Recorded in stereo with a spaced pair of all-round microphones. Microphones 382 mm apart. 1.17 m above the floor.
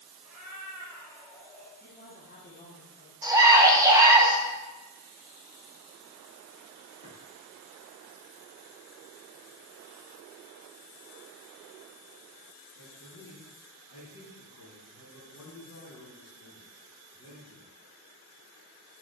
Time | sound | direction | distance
0.2 | a cat meowing | 5° right (ahead or behind) | 1.4 m
1.8 | a man speaking | 25° left (ahead or behind) | 1.1 m
3.2 | a scream | 10° right (ahead or behind) | 0.6 m
7.0 | tapping | 20° left (ahead or behind) | 1.5 m
12.8 | a man speaking | 40° left (ahead or behind) | 1.0 m